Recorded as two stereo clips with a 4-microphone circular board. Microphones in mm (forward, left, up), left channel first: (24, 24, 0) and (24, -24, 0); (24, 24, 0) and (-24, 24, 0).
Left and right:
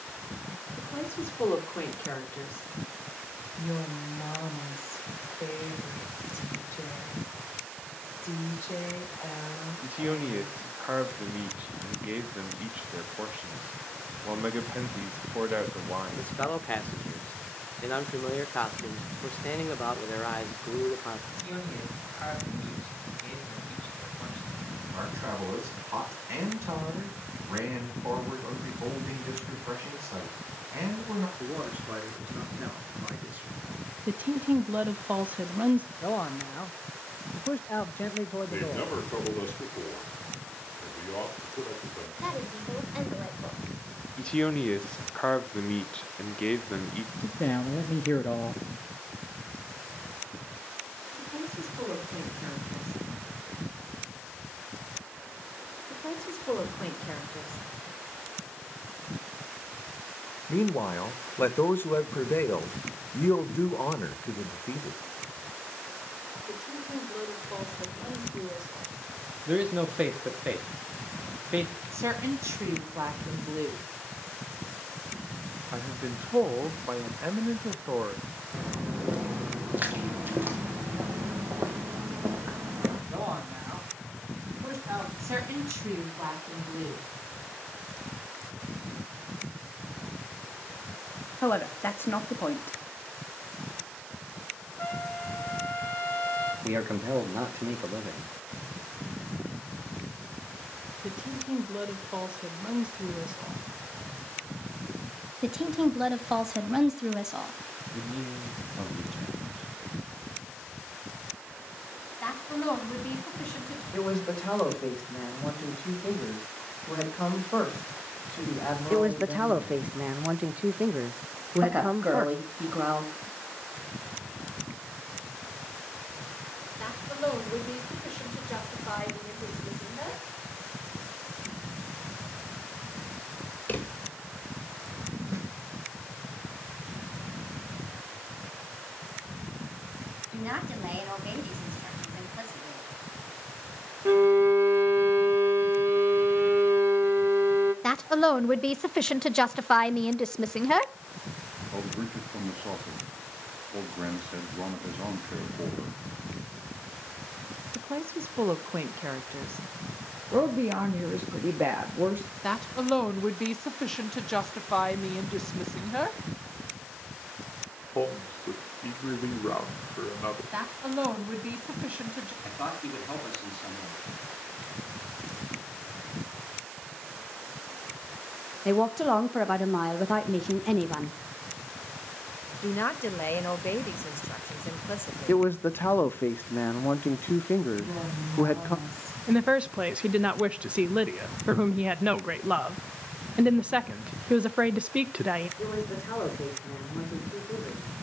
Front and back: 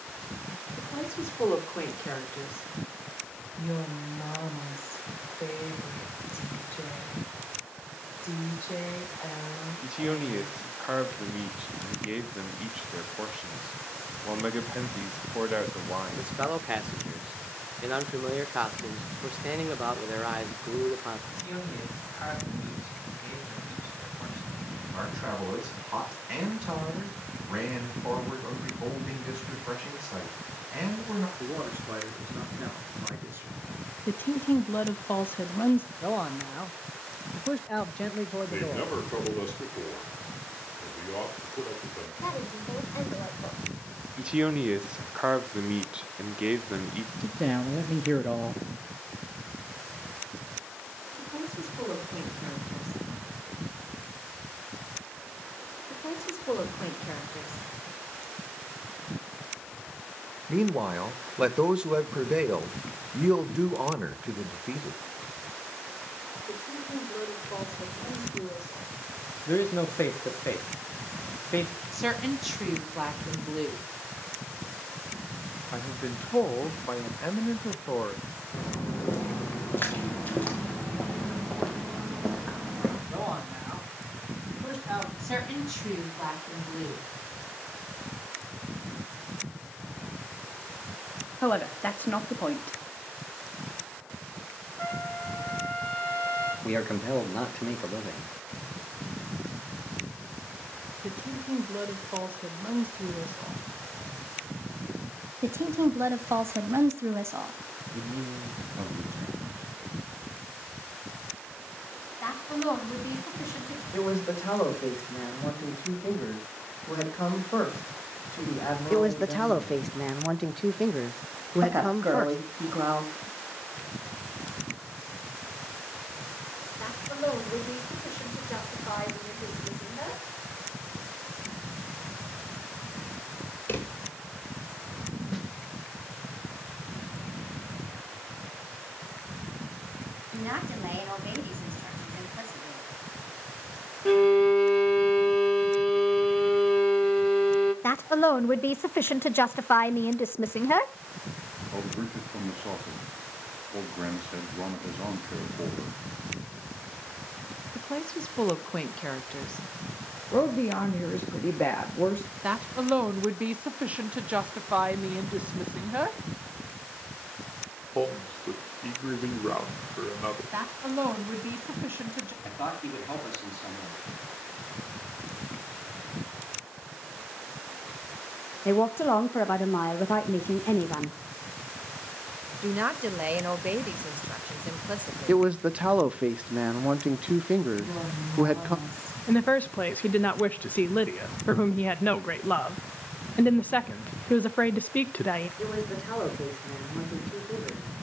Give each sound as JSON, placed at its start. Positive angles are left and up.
{"t": 0.8, "sound": "a woman speaking", "azimuth_deg": 40, "distance_m": 3.5}
{"t": 3.6, "sound": "a woman speaking", "azimuth_deg": 45, "distance_m": 4.5}
{"t": 9.8, "sound": "a man speaking", "azimuth_deg": -115, "distance_m": 1.1}
{"t": 16.2, "sound": "a man speaking", "azimuth_deg": 125, "distance_m": 0.8}
{"t": 21.3, "sound": "a man speaking", "azimuth_deg": 25, "distance_m": 6.0}
{"t": 24.9, "sound": "a man speaking", "azimuth_deg": -115, "distance_m": 5.5}
{"t": 31.4, "sound": "a man speaking", "azimuth_deg": -140, "distance_m": 3.0}
{"t": 34.1, "sound": "a woman speaking", "azimuth_deg": -35, "distance_m": 0.9}
{"t": 36.0, "sound": "a man speaking", "azimuth_deg": 70, "distance_m": 0.6}
{"t": 38.5, "sound": "a man speaking", "azimuth_deg": 40, "distance_m": 3.0}
{"t": 42.2, "sound": "a woman speaking", "azimuth_deg": -10, "distance_m": 3.0}
{"t": 44.2, "sound": "a man speaking", "azimuth_deg": 135, "distance_m": 0.7}
{"t": 47.2, "sound": "a man speaking", "azimuth_deg": 90, "distance_m": 0.7}
{"t": 51.2, "sound": "a woman speaking", "azimuth_deg": -105, "distance_m": 7.0}
{"t": 55.9, "sound": "a woman speaking", "azimuth_deg": 20, "distance_m": 3.0}
{"t": 60.5, "sound": "a man speaking", "azimuth_deg": 110, "distance_m": 0.9}
{"t": 66.5, "sound": "a woman speaking", "azimuth_deg": -5, "distance_m": 3.5}
{"t": 69.5, "sound": "a man speaking", "azimuth_deg": -25, "distance_m": 1.3}
{"t": 71.9, "sound": "a woman speaking", "azimuth_deg": -95, "distance_m": 1.8}
{"t": 75.7, "sound": "a man speaking", "azimuth_deg": -45, "distance_m": 1.1}
{"t": 78.5, "sound": "footsteps", "azimuth_deg": -20, "distance_m": 2.0}
{"t": 83.1, "sound": "a man speaking", "azimuth_deg": -110, "distance_m": 6.0}
{"t": 85.2, "sound": "a woman speaking", "azimuth_deg": -100, "distance_m": 5.0}
{"t": 91.4, "sound": "a woman speaking", "azimuth_deg": 50, "distance_m": 1.3}
{"t": 94.8, "sound": "a trumpet", "azimuth_deg": 45, "distance_m": 1.9}
{"t": 96.6, "sound": "a man speaking", "azimuth_deg": -65, "distance_m": 1.7}
{"t": 101.0, "sound": "a woman speaking", "azimuth_deg": -150, "distance_m": 1.3}
{"t": 105.4, "sound": "a woman speaking", "azimuth_deg": -165, "distance_m": 1.2}
{"t": 107.9, "sound": "a man speaking", "azimuth_deg": -170, "distance_m": 1.2}
{"t": 112.2, "sound": "a woman speaking", "azimuth_deg": 25, "distance_m": 5.5}
{"t": 113.9, "sound": "a man speaking", "azimuth_deg": 20, "distance_m": 4.0}
{"t": 118.9, "sound": "a man speaking", "azimuth_deg": -85, "distance_m": 0.5}
{"t": 121.6, "sound": "a woman speaking", "azimuth_deg": -145, "distance_m": 1.7}
{"t": 126.8, "sound": "a woman speaking", "azimuth_deg": 20, "distance_m": 5.0}
{"t": 133.7, "sound": "a drawer", "azimuth_deg": 40, "distance_m": 1.3}
{"t": 135.3, "sound": "a snare drum", "azimuth_deg": -90, "distance_m": 0.6}
{"t": 140.3, "sound": "a woman speaking", "azimuth_deg": -135, "distance_m": 3.0}
{"t": 144.1, "sound": "a violin", "azimuth_deg": -80, "distance_m": 1.3}
{"t": 147.8, "sound": "a woman speaking", "azimuth_deg": 15, "distance_m": 0.5}
{"t": 151.7, "sound": "a man speaking", "azimuth_deg": -125, "distance_m": 1.2}
{"t": 157.8, "sound": "a woman speaking", "azimuth_deg": -65, "distance_m": 0.6}
{"t": 160.3, "sound": "a woman speaking", "azimuth_deg": -45, "distance_m": 1.0}
{"t": 162.4, "sound": "a woman speaking", "azimuth_deg": 160, "distance_m": 0.6}
{"t": 167.9, "sound": "a man speaking", "azimuth_deg": 65, "distance_m": 1.4}
{"t": 170.5, "sound": "a woman speaking", "azimuth_deg": -140, "distance_m": 2.0}
{"t": 172.4, "sound": "a man speaking", "azimuth_deg": 30, "distance_m": 5.5}
{"t": 178.7, "sound": "a woman speaking", "azimuth_deg": 5, "distance_m": 1.0}
{"t": 182.6, "sound": "a woman speaking", "azimuth_deg": 125, "distance_m": 0.8}
{"t": 185.3, "sound": "a man speaking", "azimuth_deg": 120, "distance_m": 0.5}
{"t": 187.8, "sound": "a woman speaking", "azimuth_deg": -120, "distance_m": 7.0}
{"t": 189.3, "sound": "a woman speaking", "azimuth_deg": -35, "distance_m": 0.5}
{"t": 195.6, "sound": "a man speaking", "azimuth_deg": 65, "distance_m": 3.5}